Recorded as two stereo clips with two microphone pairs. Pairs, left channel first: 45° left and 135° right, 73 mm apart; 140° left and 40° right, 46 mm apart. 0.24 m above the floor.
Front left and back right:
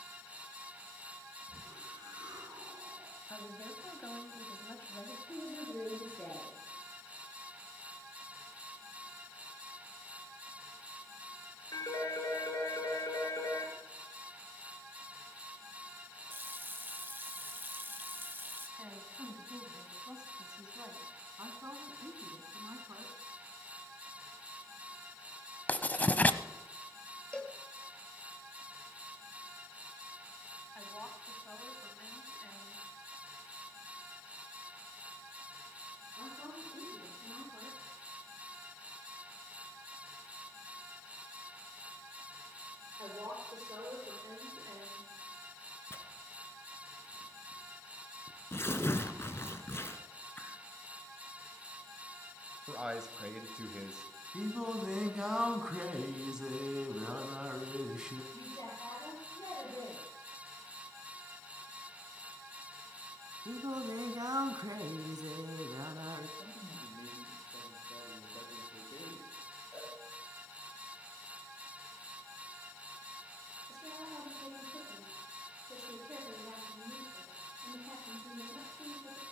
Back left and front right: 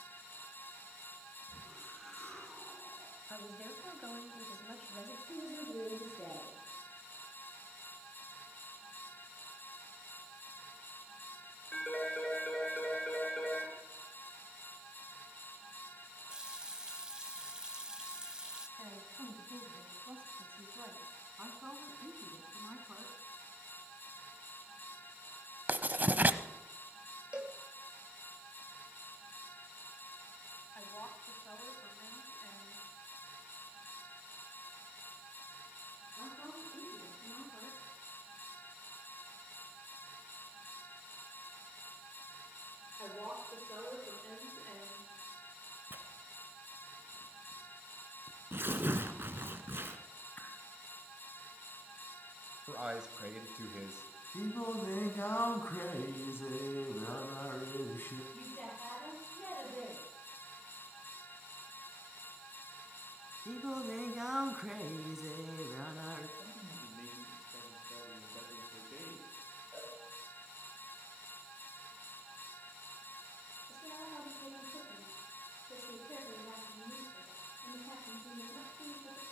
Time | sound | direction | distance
1.5 | a whoosh | 145° right | 2 m
3.3 | a woman speaking | 60° left | 1.3 m
5.3 | a woman speaking | 110° left | 3.5 m
11.7 | a phone ringing | 75° left | 3 m
16.3 | a running tap | 100° right | 0.8 m
18.8 | a woman speaking | 65° right | 2 m
21.4 | a woman speaking | 105° right | 2 m
25.7 | writing | 15° right | 0.6 m
27.3 | a cowbell | 20° right | 0.9 m
30.8 | a woman speaking | 105° left | 1.8 m
36.2 | a woman speaking | 85° left | 6.5 m
43.0 | a woman speaking | 170° right | 5 m
45.9 | tearing paper | 10° right | 1.2 m
50.4 | a whoosh | 105° left | 1.8 m
52.7 | a man speaking | 75° right | 1.0 m
54.3 | singing | 145° left | 1.4 m
58.3 | a woman speaking | 75° left | 7 m
63.5 | singing | 120° right | 0.9 m
66.4 | a man speaking | 40° left | 4.5 m
69.7 | a cowbell | 95° left | 9 m
73.7 | a woman speaking | 140° left | 6 m